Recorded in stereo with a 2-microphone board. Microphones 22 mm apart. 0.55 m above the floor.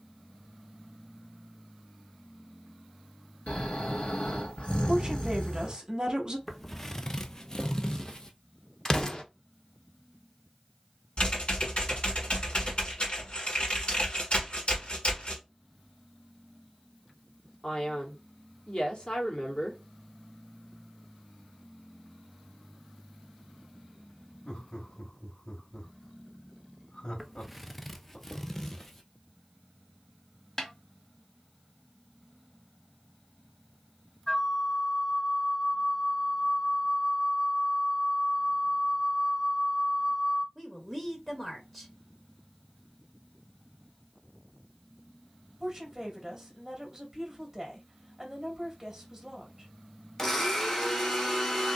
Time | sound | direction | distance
3.5 | snoring | 70° left (ahead or behind) | 1.3 m
4.9 | a woman speaking | 35° right (ahead or behind) | 1.3 m
6.5 | footsteps | 10° left (ahead or behind) | 0.6 m
8.8 | an explosion | 30° left (ahead or behind) | 0.7 m
11.2 | typing on a keyboard | 55° left (ahead or behind) | 1.3 m
17.6 | a man speaking | 40° left (ahead or behind) | 1.4 m
24.4 | laughter | 40° left (ahead or behind) | 1.1 m
27.2 | footsteps | 5° right (ahead or behind) | 0.5 m
30.6 | a snare drum | 25° left (ahead or behind) | 0.9 m
34.3 | a flute | 20° left (ahead or behind) | 1.7 m
40.5 | a woman speaking | 5° left (ahead or behind) | 1.1 m
45.6 | a woman speaking | 10° right (ahead or behind) | 1.7 m
50.2 | a blender | 20° left (ahead or behind) | 1.3 m